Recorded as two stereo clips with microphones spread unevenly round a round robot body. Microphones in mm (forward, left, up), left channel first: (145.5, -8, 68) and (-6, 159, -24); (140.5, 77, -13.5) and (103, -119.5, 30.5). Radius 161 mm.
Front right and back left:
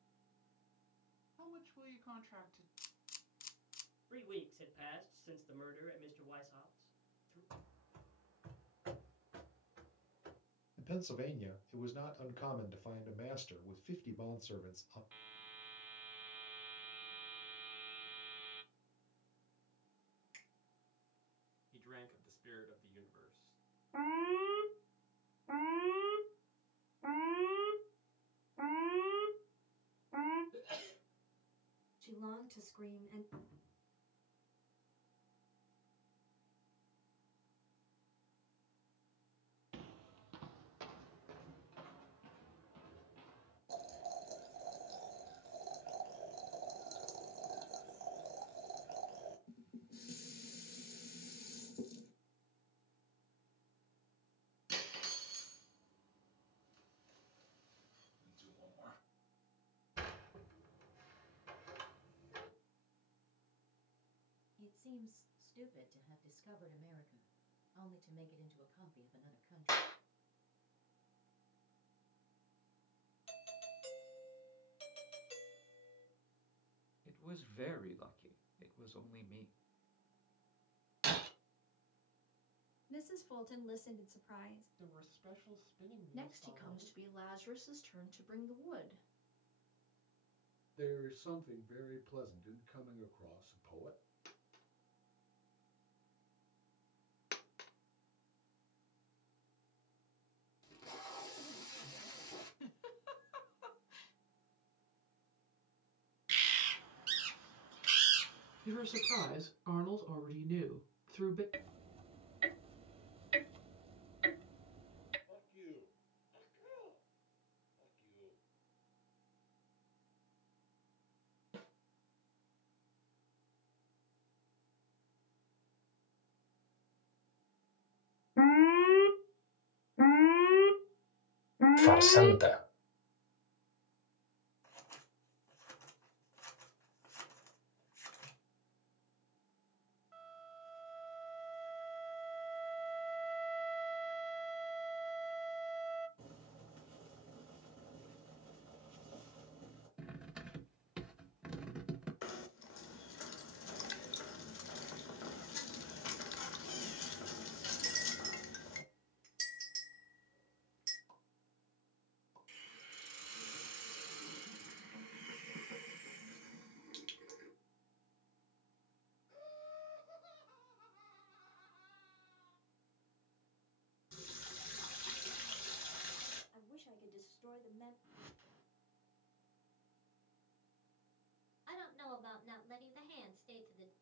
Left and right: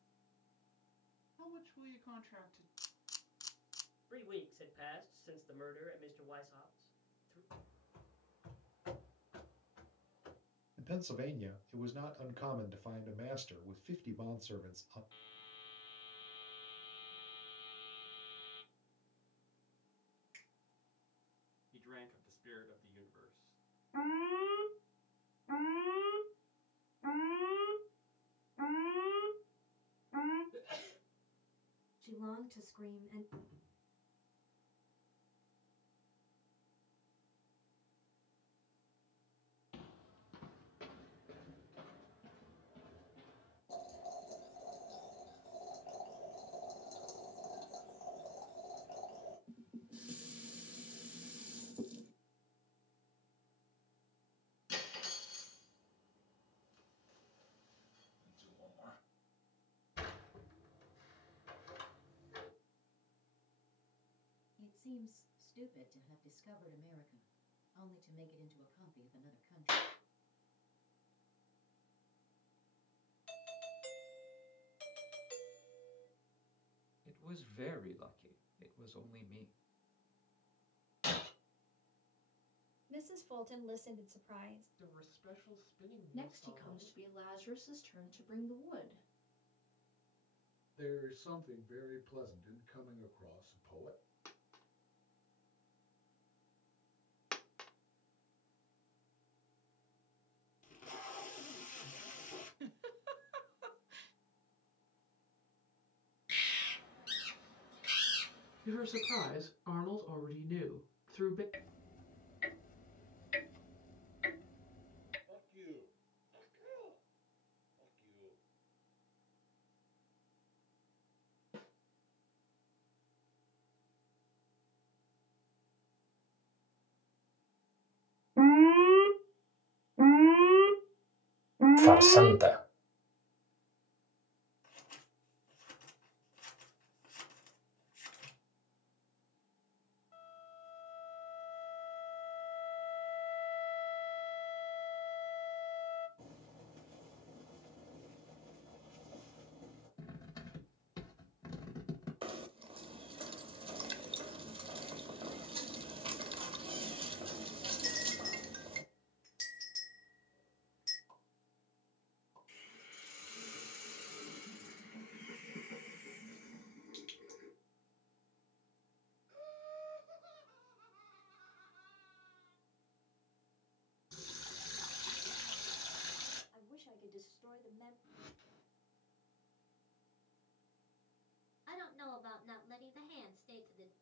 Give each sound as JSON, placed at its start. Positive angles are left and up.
{"t": 1.4, "sound": "a woman speaking", "azimuth_deg": 75, "distance_m": 2.5}
{"t": 2.8, "sound": "a camera shutter", "azimuth_deg": 0, "distance_m": 0.5}
{"t": 4.1, "sound": "a man speaking", "azimuth_deg": 80, "distance_m": 2.5}
{"t": 7.5, "sound": "running footsteps", "azimuth_deg": 120, "distance_m": 1.0}
{"t": 10.8, "sound": "a man speaking", "azimuth_deg": -115, "distance_m": 0.9}
{"t": 15.1, "sound": "a buzzer", "azimuth_deg": 100, "distance_m": 0.6}
{"t": 20.3, "sound": "a finger snap", "azimuth_deg": 170, "distance_m": 1.8}
{"t": 21.7, "sound": "a man speaking", "azimuth_deg": 165, "distance_m": 3.0}
{"t": 23.9, "sound": "an alarm", "azimuth_deg": 75, "distance_m": 3.0}
{"t": 30.5, "sound": "a sneeze", "azimuth_deg": 165, "distance_m": 3.0}
{"t": 32.0, "sound": "a woman speaking", "azimuth_deg": 160, "distance_m": 3.0}
{"t": 33.3, "sound": "a cupboard door", "azimuth_deg": -140, "distance_m": 0.9}
{"t": 39.7, "sound": "footsteps", "azimuth_deg": 80, "distance_m": 0.5}
{"t": 43.7, "sound": "boiling", "azimuth_deg": 135, "distance_m": 0.9}
{"t": 49.5, "sound": "dishes clattering", "azimuth_deg": 0, "distance_m": 0.9}
{"t": 54.7, "sound": "cutlery clinking", "azimuth_deg": 95, "distance_m": 1.9}
{"t": 60.0, "sound": "a sliding door", "azimuth_deg": 75, "distance_m": 3.0}
{"t": 64.6, "sound": "a woman speaking", "azimuth_deg": 85, "distance_m": 2.0}
{"t": 69.7, "sound": "a clap", "azimuth_deg": 45, "distance_m": 1.8}
{"t": 73.3, "sound": "a doorbell", "azimuth_deg": 35, "distance_m": 1.8}
{"t": 77.0, "sound": "a man speaking", "azimuth_deg": 100, "distance_m": 0.9}
{"t": 81.0, "sound": "breaking glass", "azimuth_deg": 135, "distance_m": 1.2}
{"t": 82.9, "sound": "a woman speaking", "azimuth_deg": -55, "distance_m": 1.1}
{"t": 84.8, "sound": "a woman speaking", "azimuth_deg": 75, "distance_m": 3.0}
{"t": 86.1, "sound": "a woman speaking", "azimuth_deg": 75, "distance_m": 1.7}
{"t": 90.8, "sound": "a man speaking", "azimuth_deg": 115, "distance_m": 2.5}
{"t": 94.2, "sound": "a dropped coin", "azimuth_deg": 0, "distance_m": 1.4}
{"t": 97.3, "sound": "a dropped coin", "azimuth_deg": 10, "distance_m": 0.6}
{"t": 100.6, "sound": "tape being pulled", "azimuth_deg": 25, "distance_m": 1.4}
{"t": 102.6, "sound": "a giggle", "azimuth_deg": -70, "distance_m": 0.6}
{"t": 106.3, "sound": "a bird", "azimuth_deg": 140, "distance_m": 1.0}
{"t": 108.7, "sound": "a woman speaking", "azimuth_deg": 160, "distance_m": 3.0}
{"t": 111.5, "sound": "ticking", "azimuth_deg": 95, "distance_m": 0.5}
{"t": 115.3, "sound": "a man speaking", "azimuth_deg": -95, "distance_m": 1.1}
{"t": 121.5, "sound": "a snare drum", "azimuth_deg": -175, "distance_m": 1.2}
{"t": 128.4, "sound": "an alarm", "azimuth_deg": -60, "distance_m": 0.6}
{"t": 131.8, "sound": "a man speaking", "azimuth_deg": -15, "distance_m": 1.3}
{"t": 134.6, "sound": "scissors", "azimuth_deg": 40, "distance_m": 1.3}
{"t": 140.1, "sound": "a flute", "azimuth_deg": 70, "distance_m": 0.8}
{"t": 146.2, "sound": "boiling", "azimuth_deg": 175, "distance_m": 2.0}
{"t": 150.0, "sound": "cutlery clinking", "azimuth_deg": 95, "distance_m": 0.5}
{"t": 152.2, "sound": "knocking", "azimuth_deg": -35, "distance_m": 0.6}
{"t": 157.8, "sound": "a bell", "azimuth_deg": 165, "distance_m": 2.5}
{"t": 161.1, "sound": "a pop", "azimuth_deg": 165, "distance_m": 3.0}
{"t": 162.5, "sound": "a hiss", "azimuth_deg": 125, "distance_m": 1.5}
{"t": 169.3, "sound": "laughter", "azimuth_deg": -135, "distance_m": 2.5}
{"t": 174.1, "sound": "a running tap", "azimuth_deg": 10, "distance_m": 1.7}
{"t": 176.5, "sound": "a woman speaking", "azimuth_deg": 30, "distance_m": 1.6}
{"t": 178.0, "sound": "a whoosh", "azimuth_deg": 55, "distance_m": 1.3}
{"t": 181.7, "sound": "a woman speaking", "azimuth_deg": 85, "distance_m": 2.5}